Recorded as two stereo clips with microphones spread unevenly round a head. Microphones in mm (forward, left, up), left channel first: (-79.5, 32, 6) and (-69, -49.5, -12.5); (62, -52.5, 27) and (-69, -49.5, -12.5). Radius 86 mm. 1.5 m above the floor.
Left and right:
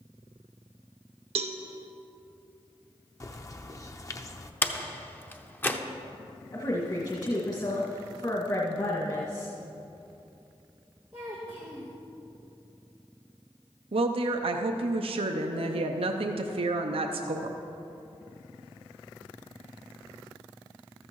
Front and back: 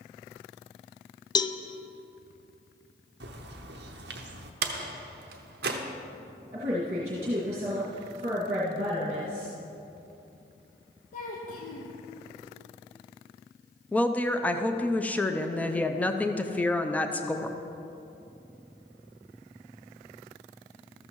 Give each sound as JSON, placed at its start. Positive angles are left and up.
{"t": 1.4, "sound": "a cowbell", "azimuth_deg": -65, "distance_m": 0.5}
{"t": 3.2, "sound": "a bird", "azimuth_deg": 140, "distance_m": 0.8}
{"t": 4.6, "sound": "a door slam", "azimuth_deg": 150, "distance_m": 0.8}
{"t": 6.5, "sound": "a woman speaking", "azimuth_deg": 125, "distance_m": 1.9}
{"t": 11.1, "sound": "a child speaking", "azimuth_deg": -10, "distance_m": 1.1}
{"t": 13.9, "sound": "a woman speaking", "azimuth_deg": -85, "distance_m": 0.6}